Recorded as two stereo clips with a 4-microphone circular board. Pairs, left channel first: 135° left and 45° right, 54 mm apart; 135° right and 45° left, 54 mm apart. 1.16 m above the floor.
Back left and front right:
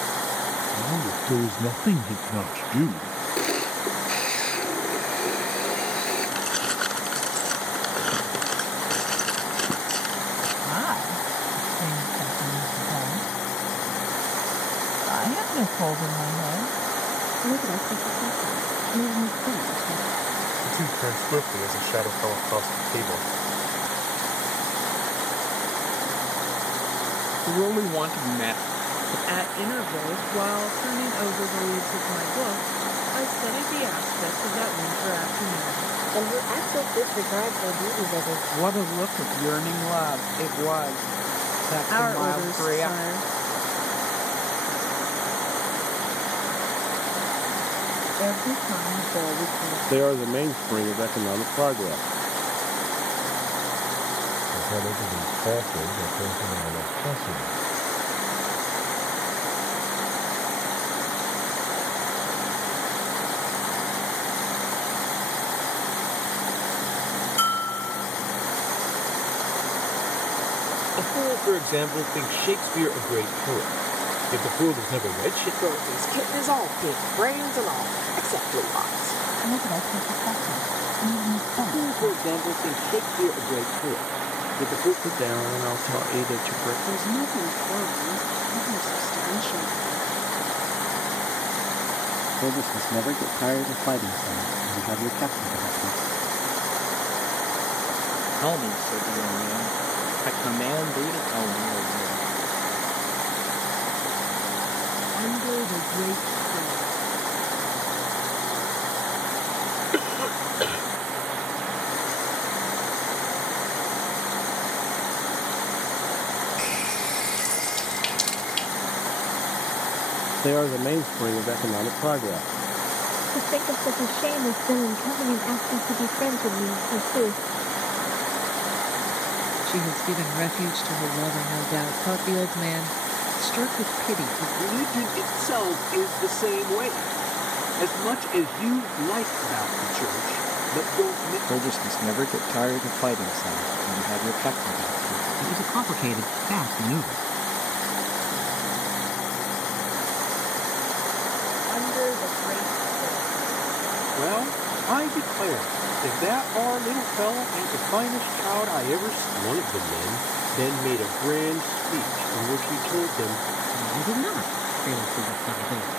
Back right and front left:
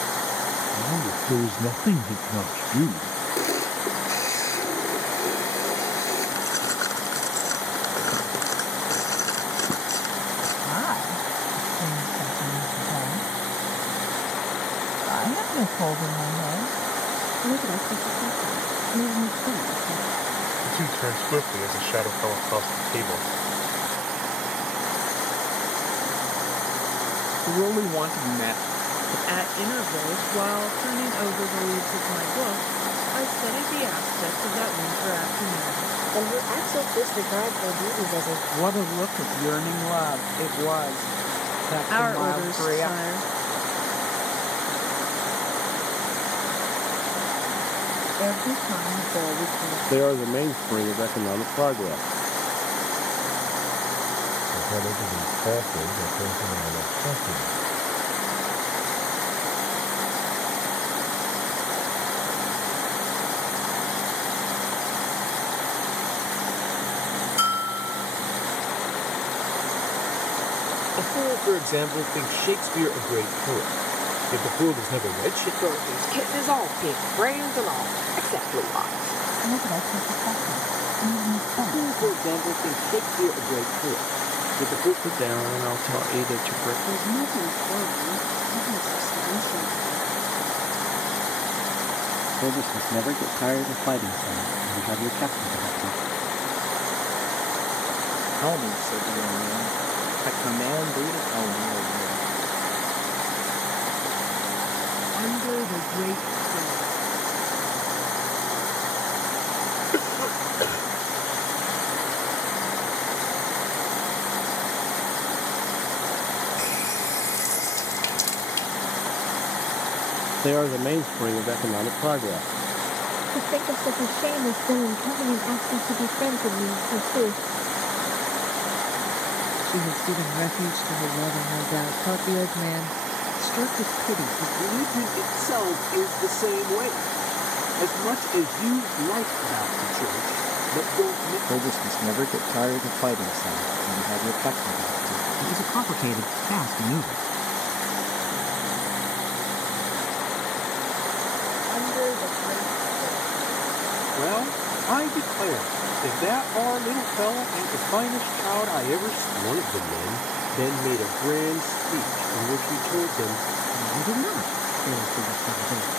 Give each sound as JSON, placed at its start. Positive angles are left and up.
{"t": 0.7, "sound": "a man speaking", "azimuth_deg": 145}
{"t": 3.4, "sound": "a camera shutter", "azimuth_deg": -155}
{"t": 6.3, "sound": "keys jangling", "azimuth_deg": -145}
{"t": 10.6, "sound": "a woman speaking", "azimuth_deg": -105}
{"t": 17.4, "sound": "a woman speaking", "azimuth_deg": 35}
{"t": 20.6, "sound": "a man speaking", "azimuth_deg": -15}
{"t": 27.5, "sound": "a man speaking", "azimuth_deg": 25}
{"t": 29.3, "sound": "a woman speaking", "azimuth_deg": 0}
{"t": 36.1, "sound": "a woman speaking", "azimuth_deg": 10}
{"t": 38.5, "sound": "a woman speaking", "azimuth_deg": -170}
{"t": 41.9, "sound": "a woman speaking", "azimuth_deg": 155}
{"t": 48.2, "sound": "a woman speaking", "azimuth_deg": -5}
{"t": 49.9, "sound": "a man speaking", "azimuth_deg": -100}
{"t": 54.5, "sound": "a man speaking", "azimuth_deg": -115}
{"t": 67.4, "sound": "a bell", "azimuth_deg": 90}
{"t": 71.0, "sound": "a man speaking", "azimuth_deg": 10}
{"t": 75.6, "sound": "a woman speaking", "azimuth_deg": -20}
{"t": 79.4, "sound": "a woman speaking", "azimuth_deg": 85}
{"t": 81.6, "sound": "a man speaking", "azimuth_deg": -175}
{"t": 85.0, "sound": "a man speaking", "azimuth_deg": -5}
{"t": 86.9, "sound": "a woman speaking", "azimuth_deg": -145}
{"t": 92.4, "sound": "a man speaking", "azimuth_deg": 170}
{"t": 98.4, "sound": "a man speaking", "azimuth_deg": 75}
{"t": 105.2, "sound": "a woman speaking", "azimuth_deg": -30}
{"t": 109.9, "sound": "a cough", "azimuth_deg": -110}
{"t": 116.6, "sound": "a running tap", "azimuth_deg": -145}
{"t": 120.4, "sound": "a man speaking", "azimuth_deg": 105}
{"t": 123.3, "sound": "a woman speaking", "azimuth_deg": 80}
{"t": 129.7, "sound": "a woman speaking", "azimuth_deg": -135}
{"t": 134.6, "sound": "a man speaking", "azimuth_deg": 60}
{"t": 141.5, "sound": "a man speaking", "azimuth_deg": 55}
{"t": 145.4, "sound": "a man speaking", "azimuth_deg": -105}
{"t": 151.7, "sound": "a woman speaking", "azimuth_deg": 40}
{"t": 154.2, "sound": "a man speaking", "azimuth_deg": -90}
{"t": 159.4, "sound": "a man speaking", "azimuth_deg": 15}
{"t": 163.7, "sound": "a woman speaking", "azimuth_deg": 60}